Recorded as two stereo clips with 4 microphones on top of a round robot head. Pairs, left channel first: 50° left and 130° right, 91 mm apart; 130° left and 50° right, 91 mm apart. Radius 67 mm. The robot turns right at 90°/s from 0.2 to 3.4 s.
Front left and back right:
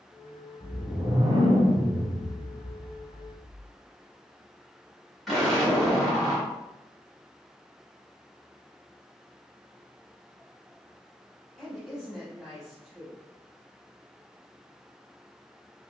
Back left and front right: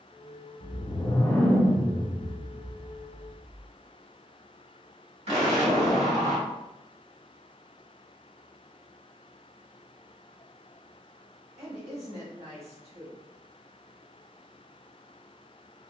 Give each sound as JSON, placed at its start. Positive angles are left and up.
{"t": 0.6, "sound": "a whoosh", "azimuth_deg": 130, "distance_m": 1.1}
{"t": 5.3, "sound": "an explosion", "azimuth_deg": -40, "distance_m": 1.4}
{"t": 11.6, "sound": "a woman speaking", "azimuth_deg": -40, "distance_m": 1.5}